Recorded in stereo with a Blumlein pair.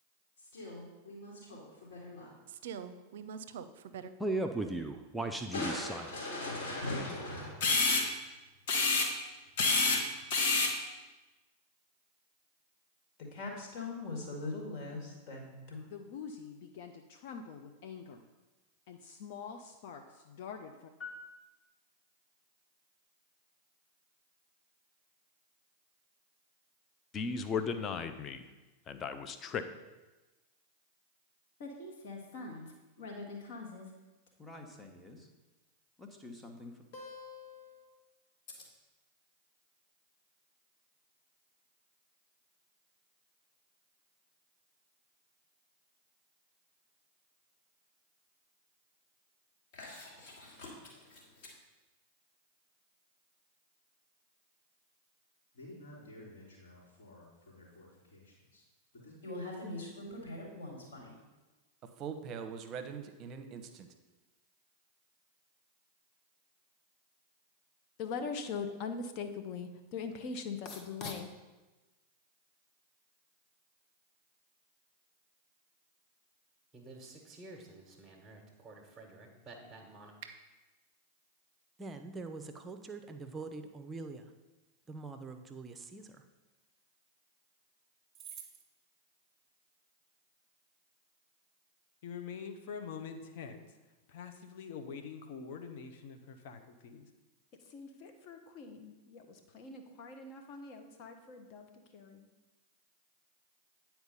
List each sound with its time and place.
0.4 s a woman speaking: 60° left, 2.5 m
2.5 s a woman speaking: 60° right, 0.6 m
4.2 s a man speaking: 5° right, 0.5 m
5.5 s crushing: 60° left, 2.5 m
7.6 s a camera shutter: 50° left, 1.2 m
13.2 s a woman speaking: 45° left, 2 m
15.9 s a woman speaking: 50° left, 0.5 m
21.0 s a piano: 30° left, 1.6 m
27.1 s a man speaking: 30° left, 0.6 m
31.6 s a woman speaking: 55° left, 1.8 m
34.4 s a man speaking: 10° left, 1.2 m
36.9 s a guitar: 50° left, 1.7 m
38.5 s scissors: 45° left, 2 m
49.7 s chewing: 50° left, 2 m
55.5 s a man speaking: 60° left, 3.5 m
59.2 s a woman speaking: 65° left, 3.5 m
61.8 s a man speaking: 35° right, 0.9 m
68.0 s a woman speaking: 40° left, 0.8 m
70.7 s writing: 30° left, 1.0 m
76.7 s a man speaking: 10° right, 1.5 m
80.2 s a finger snap: 50° right, 0.8 m
81.8 s a woman speaking: 15° right, 0.7 m
88.2 s keys jangling: 25° right, 1.4 m
92.0 s a man speaking: 50° left, 0.9 m
97.5 s a woman speaking: 40° left, 1.0 m